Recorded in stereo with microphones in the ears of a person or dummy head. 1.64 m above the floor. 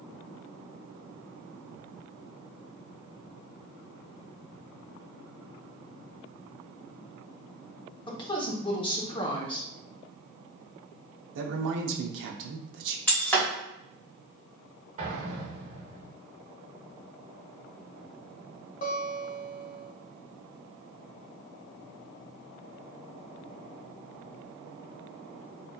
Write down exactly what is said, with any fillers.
A pleasant little surprise. That reminds me, Captain, that you...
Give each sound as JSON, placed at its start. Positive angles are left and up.
{"t": 8.1, "sound": "a woman speaking", "side_deg": 35, "distance_m": 0.8}
{"t": 11.3, "sound": "a man speaking", "side_deg": -60, "distance_m": 0.8}
{"t": 13.1, "sound": "breaking glass", "side_deg": 15, "distance_m": 1.5}
{"t": 15.0, "sound": "an explosion", "side_deg": -35, "distance_m": 1.1}
{"t": 18.8, "sound": "a guitar", "side_deg": 50, "distance_m": 0.8}